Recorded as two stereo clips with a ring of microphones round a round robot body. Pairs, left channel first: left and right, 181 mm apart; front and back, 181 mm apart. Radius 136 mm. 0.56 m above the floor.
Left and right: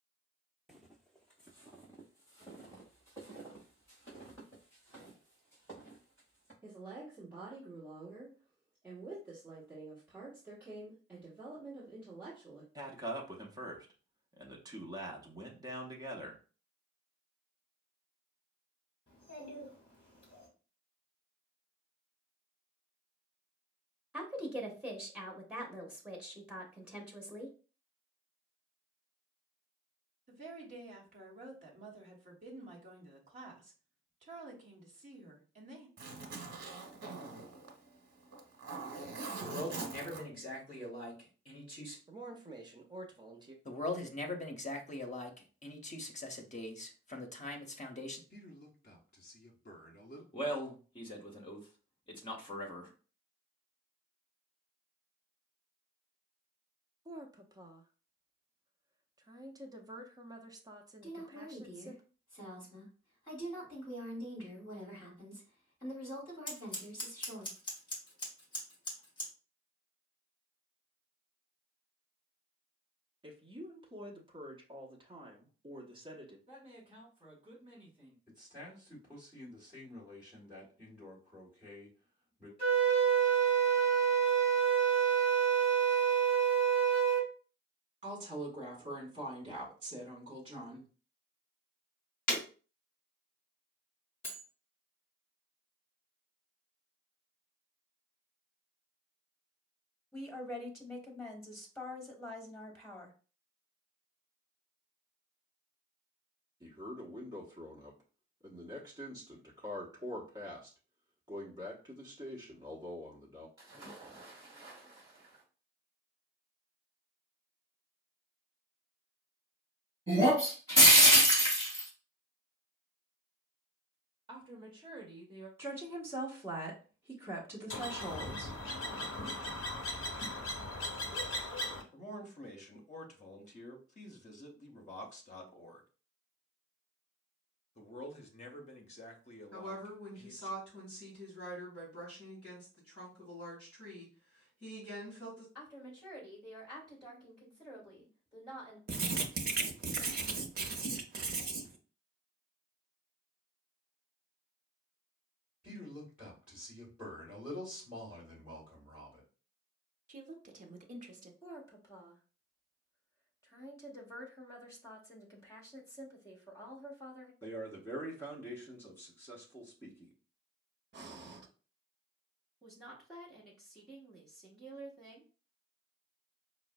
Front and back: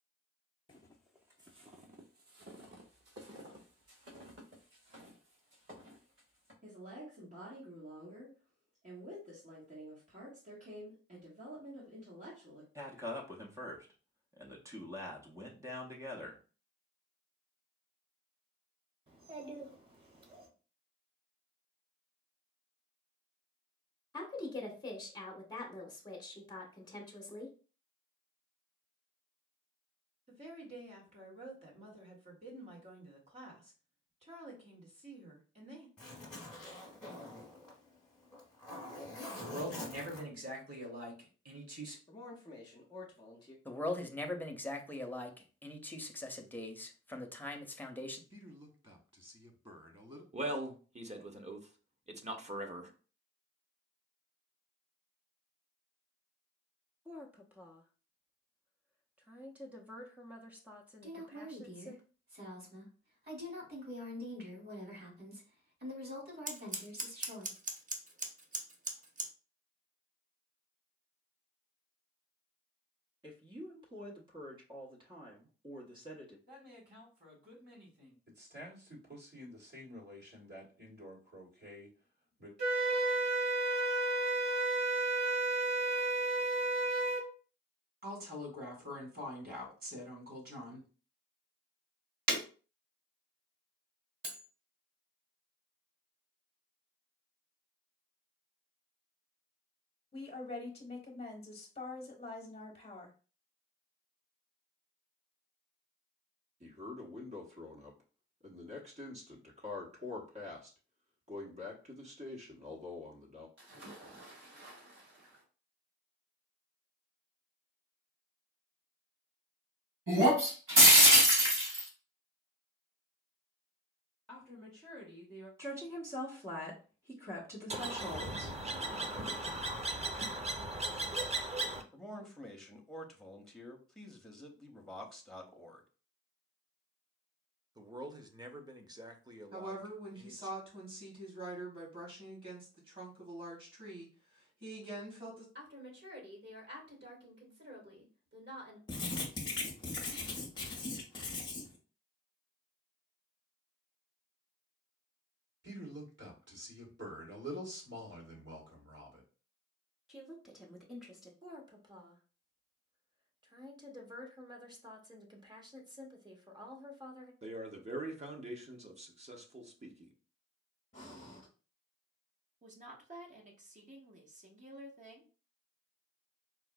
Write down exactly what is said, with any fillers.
His legs and body grew longer, and with this lengthening of parts there came a development of intellectual... Dad caught up with him first, and the two lads went down together. I do. How could he get a fish out with that little switch, she thought contemptuously. The very day after I wrote that Mother had forbidden my going to the class, Charlie came to see her, and they... The world has never been exactly alike. Any two... For more information or to volunteer... The world has never been exactly alike any two successive days from the time its foundation... Peter looked up to see a bird a little... Well, he said with an oath, it's not forever. Poor Papa. Trying to divert her mother's thoughts into compassionate... Do not worry, dear, said Ozma. I do not think we are in danger, whatever happens, and the result of our adventures is sure. If you employ the purge all the time, or the sedative... That may account for a good many things. It stands to pussy in the same relation that indoor croquet... With I'll telegraph her and find out, said Uncle John. We are ready to make amends as far as it lies in our power. He heard a window thrown up, and the next instant a car tore past, going back to the station, although on the down. Whoops! After maturity, they are... Stretching himself flat, he crept to the threshold. For more information or to volunteer, please visit LibriVox dot org. The world has never been exactly alike. However, when he sought to unseat his rider by brushing against the trunk of a large tree, he again felt the... After maturity, they are apt to darken considerably, though not in... Peter looked up to see a bird a little smaller than Welcome Robin. She looked at him with interest in poor Papa, trying to divert her mother's thoughts into compassionate sympathy for all her father had... They are the very foundations of successful speaking. Was not that an exceedingly singular thing?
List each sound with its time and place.
0.7 s footsteps: 5° right, 0.5 m; by 6.5 s 170° left, 3 m
6.6 s a woman speaking: 170° right, 1.4 m
12.8 s a man speaking: 130° right, 0.7 m
19.1 s a child speaking: 150° left, 1.5 m
24.1 s a woman speaking: 15° right, 0.9 m
30.3 s a woman speaking: 130° right, 1.2 m
36.0 s a zipper: 85° right, 1.0 m
39.4 s a man speaking: 155° left, 2.5 m
42.1 s a man speaking: 45° right, 0.7 m
43.6 s a man speaking: 75° left, 0.7 m
48.3 s a man speaking: 120° left, 1.0 m
50.3 s a man speaking: 145° left, 0.8 m
57.0 s a woman speaking: 110° right, 0.6 m
61.0 s a woman speaking: 160° left, 2 m
66.5 s scissors: 150° left, 0.8 m
73.2 s a woman speaking: 135° right, 1.0 m
76.5 s a man speaking: 150° right, 1.6 m
78.3 s a man speaking: 170° right, 1.7 m
82.6 s a flute: 155° left, 1.9 m
88.0 s a woman speaking: 150° right, 1.6 m
92.3 s breaking glass: 140° left, 1.1 m
94.2 s cutlery clinking: 155° left, 1.4 m
100.1 s a woman speaking: 20° left, 1.0 m
106.6 s a man speaking: 150° right, 1.1 m
113.6 s a splash: 160° right, 1.3 m
120.1 s breaking glass: 165° right, 2 m
124.3 s a woman speaking: 80° right, 1.0 m
125.6 s a woman speaking: 140° right, 1.0 m
127.7 s a bird: 120° left, 0.6 m
131.9 s a man speaking: 90° left, 0.8 m
137.8 s a man speaking: 120° left, 0.7 m
139.5 s a woman speaking: 150° left, 1.6 m
145.6 s a woman speaking: straight behind, 2.5 m
148.9 s writing: 65° right, 0.7 m
155.6 s a man speaking: 175° right, 1.9 m
160.1 s a woman speaking: 90° right, 0.8 m
161.4 s a woman speaking: 145° left, 0.9 m
167.4 s a man speaking: 160° left, 0.8 m
170.9 s breathing: 60° right, 0.7 m
172.6 s a woman speaking: straight behind, 1.0 m